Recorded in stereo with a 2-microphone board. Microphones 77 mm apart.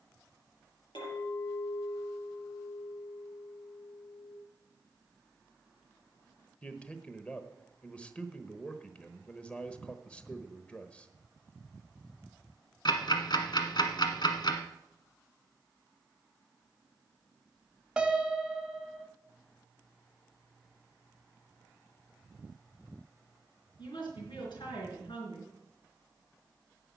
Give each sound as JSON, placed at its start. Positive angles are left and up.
{"t": 0.9, "sound": "a clink", "side_deg": 70, "distance_m": 6.0}
{"t": 6.6, "sound": "a man speaking", "side_deg": 15, "distance_m": 1.0}
{"t": 12.8, "sound": "ticking", "side_deg": 70, "distance_m": 1.2}
{"t": 18.0, "sound": "a piano", "side_deg": -15, "distance_m": 0.8}
{"t": 23.8, "sound": "a woman speaking", "side_deg": 75, "distance_m": 4.5}